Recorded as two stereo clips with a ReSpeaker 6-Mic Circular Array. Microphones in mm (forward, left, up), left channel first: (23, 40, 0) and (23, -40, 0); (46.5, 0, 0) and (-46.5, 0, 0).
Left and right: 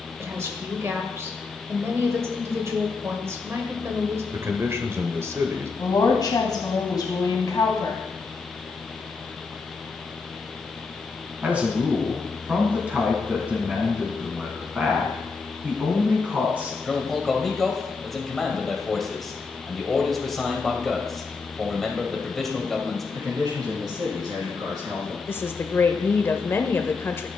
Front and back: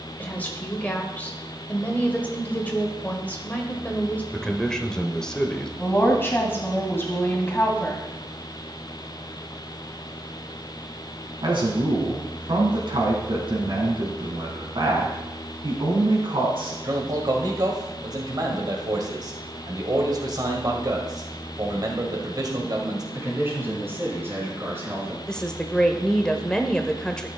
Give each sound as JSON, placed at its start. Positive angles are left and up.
{"t": 0.2, "sound": "a woman speaking", "azimuth_deg": -60, "distance_m": 1.6}
{"t": 4.3, "sound": "a man speaking", "azimuth_deg": -80, "distance_m": 1.0}
{"t": 5.8, "sound": "a woman speaking", "azimuth_deg": 60, "distance_m": 2.0}
{"t": 11.4, "sound": "a man speaking", "azimuth_deg": -165, "distance_m": 3.0}
{"t": 16.8, "sound": "a man speaking", "azimuth_deg": 175, "distance_m": 1.8}
{"t": 23.1, "sound": "a man speaking", "azimuth_deg": -120, "distance_m": 4.0}
{"t": 25.3, "sound": "a woman speaking", "azimuth_deg": 70, "distance_m": 0.9}